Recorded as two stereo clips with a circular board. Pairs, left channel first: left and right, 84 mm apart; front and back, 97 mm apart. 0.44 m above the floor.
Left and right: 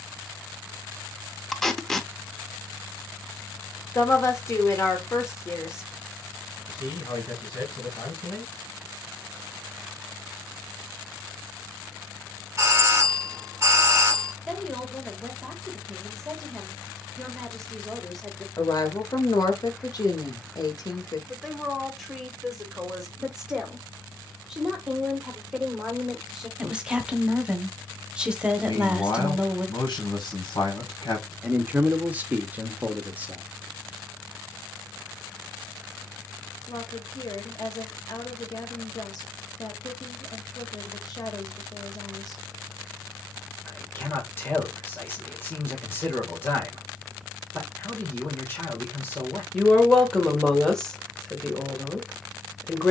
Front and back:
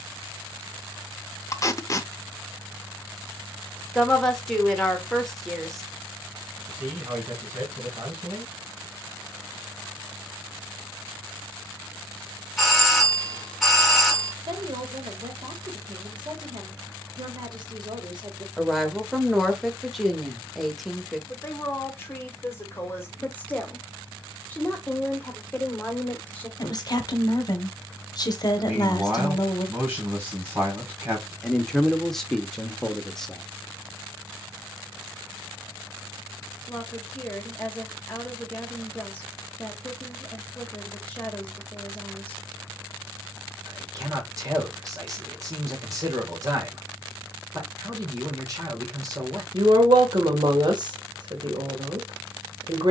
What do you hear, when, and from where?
1.5 s tape being pulled: 5° left, 0.5 m
4.0 s a woman speaking: 85° left, 1.4 m
6.6 s a man speaking: 110° left, 3 m
12.6 s a doorbell: 90° right, 1.3 m
14.5 s a woman speaking: straight behind, 1.8 m
18.6 s a woman speaking: 90° left, 1.1 m
21.3 s a woman speaking: straight ahead, 1.4 m
23.2 s a woman speaking: 25° right, 1.3 m
26.6 s a woman speaking: 15° right, 1.0 m
28.7 s a man speaking: 115° left, 3 m
31.4 s a man speaking: 80° right, 0.7 m
36.7 s a woman speaking: 70° left, 1.7 m
43.7 s a man speaking: 145° left, 1.8 m
49.5 s a woman speaking: 170° left, 1.5 m